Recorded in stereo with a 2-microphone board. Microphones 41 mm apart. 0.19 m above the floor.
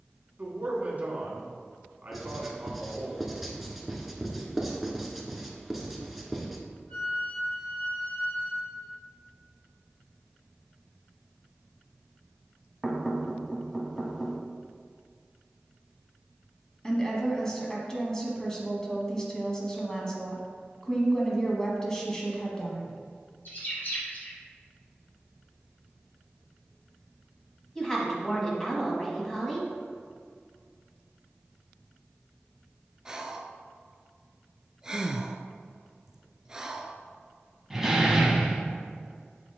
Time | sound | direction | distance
0.4 | a man speaking | 40° right (ahead or behind) | 1.6 m
2.1 | writing | centre (ahead or behind) | 1.0 m
6.9 | a flute | 30° left (ahead or behind) | 1.6 m
12.8 | knocking | 10° left (ahead or behind) | 1.1 m
16.8 | a woman speaking | 15° left (ahead or behind) | 1.3 m
23.4 | a bird | 50° left (ahead or behind) | 2 m
27.8 | a woman speaking | 10° left (ahead or behind) | 1.5 m
33.0 | breathing | 15° right (ahead or behind) | 0.5 m
37.7 | a door slam | 10° right (ahead or behind) | 1.1 m